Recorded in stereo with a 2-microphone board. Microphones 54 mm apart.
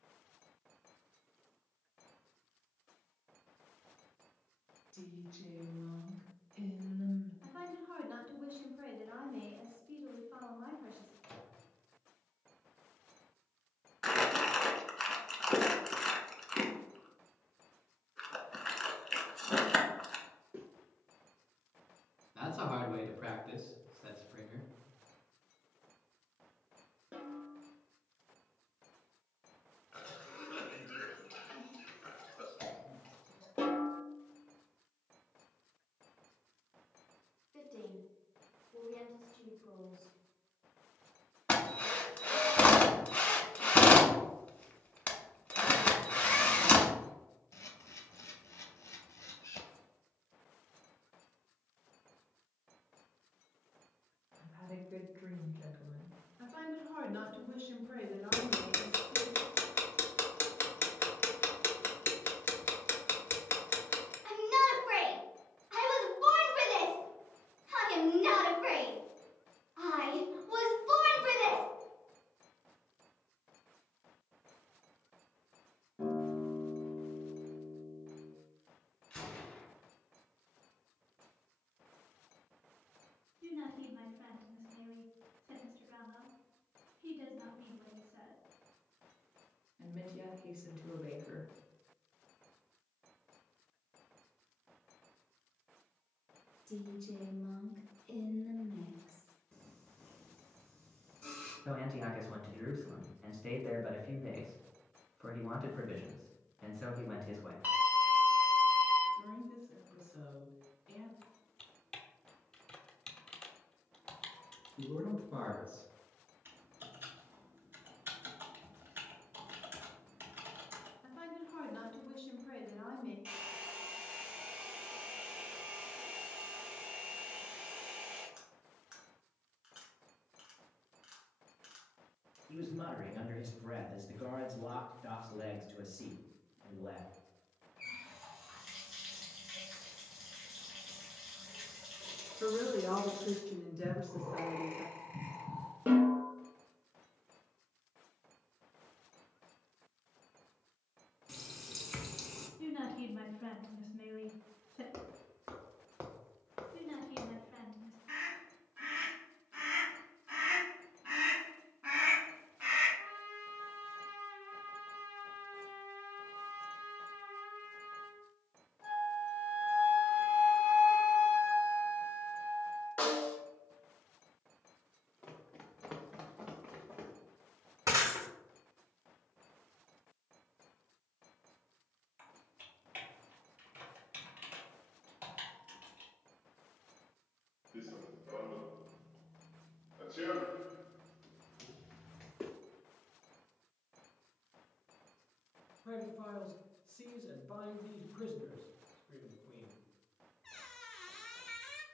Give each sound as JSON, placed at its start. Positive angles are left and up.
{"t": 4.9, "sound": "a woman speaking", "side_deg": 20, "distance_m": 1.2}
{"t": 7.4, "sound": "a woman speaking", "side_deg": -35, "distance_m": 1.2}
{"t": 11.2, "sound": "a microwave", "side_deg": 15, "distance_m": 0.9}
{"t": 14.0, "sound": "crumpling", "side_deg": 5, "distance_m": 0.6}
{"t": 20.5, "sound": "footsteps", "side_deg": -30, "distance_m": 1.0}
{"t": 22.4, "sound": "a man speaking", "side_deg": -20, "distance_m": 1.1}
{"t": 27.1, "sound": "a snare drum", "side_deg": -25, "distance_m": 0.9}
{"t": 29.9, "sound": "a cough", "side_deg": 25, "distance_m": 1.1}
{"t": 33.6, "sound": "a snare drum", "side_deg": 25, "distance_m": 1.4}
{"t": 37.5, "sound": "a woman speaking", "side_deg": 20, "distance_m": 1.2}
{"t": 41.5, "sound": "a drill", "side_deg": 30, "distance_m": 0.6}
{"t": 47.5, "sound": "a camera shutter", "side_deg": 70, "distance_m": 0.7}
{"t": 54.4, "sound": "a woman speaking", "side_deg": -40, "distance_m": 1.7}
{"t": 56.4, "sound": "a woman speaking", "side_deg": -35, "distance_m": 1.7}
{"t": 58.3, "sound": "ticking", "side_deg": 45, "distance_m": 0.5}
{"t": 64.2, "sound": "a shout", "side_deg": -15, "distance_m": 1.1}
{"t": 76.0, "sound": "a guitar", "side_deg": -15, "distance_m": 1.9}
{"t": 79.1, "sound": "a gunshot", "side_deg": 15, "distance_m": 1.2}
{"t": 83.4, "sound": "a woman speaking", "side_deg": -35, "distance_m": 1.7}
{"t": 89.8, "sound": "a woman speaking", "side_deg": -10, "distance_m": 1.1}
{"t": 96.7, "sound": "a woman speaking", "side_deg": 10, "distance_m": 1.4}
{"t": 99.5, "sound": "singing", "side_deg": 15, "distance_m": 1.6}
{"t": 101.7, "sound": "a man speaking", "side_deg": 0, "distance_m": 1.0}
{"t": 107.6, "sound": "a scream", "side_deg": -30, "distance_m": 1.2}
{"t": 109.2, "sound": "a woman speaking", "side_deg": -15, "distance_m": 1.3}
{"t": 111.2, "sound": "typing on a keyboard", "side_deg": 15, "distance_m": 0.8}
{"t": 114.8, "sound": "a man speaking", "side_deg": -30, "distance_m": 1.5}
{"t": 116.5, "sound": "typing on a keyboard", "side_deg": -50, "distance_m": 0.8}
{"t": 121.0, "sound": "a woman speaking", "side_deg": 25, "distance_m": 1.3}
{"t": 123.2, "sound": "a hair dryer", "side_deg": -20, "distance_m": 1.2}
{"t": 128.4, "sound": "cutlery clinking", "side_deg": -15, "distance_m": 1.2}
{"t": 132.5, "sound": "a man speaking", "side_deg": -10, "distance_m": 1.8}
{"t": 137.8, "sound": "a running tap", "side_deg": -5, "distance_m": 1.2}
{"t": 142.4, "sound": "a woman speaking", "side_deg": -15, "distance_m": 1.7}
{"t": 143.8, "sound": "breathing", "side_deg": -35, "distance_m": 1.1}
{"t": 145.9, "sound": "a snare drum", "side_deg": -35, "distance_m": 0.9}
{"t": 151.3, "sound": "a running tap", "side_deg": 5, "distance_m": 0.8}
{"t": 152.6, "sound": "a woman speaking", "side_deg": 30, "distance_m": 1.3}
{"t": 154.9, "sound": "footsteps", "side_deg": -70, "distance_m": 1.2}
{"t": 156.7, "sound": "a woman speaking", "side_deg": 5, "distance_m": 1.8}
{"t": 158.1, "sound": "a scream", "side_deg": -25, "distance_m": 1.2}
{"t": 163.0, "sound": "a trumpet", "side_deg": -45, "distance_m": 1.9}
{"t": 168.8, "sound": "a flute", "side_deg": -25, "distance_m": 0.9}
{"t": 173.0, "sound": "a snare drum", "side_deg": 30, "distance_m": 1.2}
{"t": 175.2, "sound": "running footsteps", "side_deg": 35, "distance_m": 0.9}
{"t": 177.9, "sound": "breaking glass", "side_deg": -85, "distance_m": 1.4}
{"t": 182.2, "sound": "typing on a keyboard", "side_deg": -30, "distance_m": 1.6}
{"t": 187.7, "sound": "running footsteps", "side_deg": -45, "distance_m": 0.8}
{"t": 192.4, "sound": "footsteps", "side_deg": 0, "distance_m": 0.6}
{"t": 195.8, "sound": "a man speaking", "side_deg": 20, "distance_m": 1.4}
{"t": 200.4, "sound": "a squeak", "side_deg": 10, "distance_m": 0.5}